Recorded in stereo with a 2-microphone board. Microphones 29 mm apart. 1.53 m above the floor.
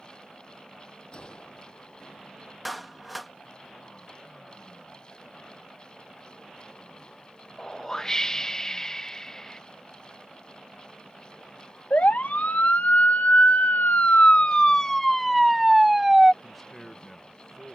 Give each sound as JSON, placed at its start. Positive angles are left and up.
{"t": 1.1, "sound": "a gunshot", "side_deg": 35}
{"t": 2.6, "sound": "a clap", "side_deg": 0}
{"t": 7.6, "sound": "a whoosh", "side_deg": 25}
{"t": 11.9, "sound": "a siren", "side_deg": 65}
{"t": 16.4, "sound": "a man speaking", "side_deg": 0}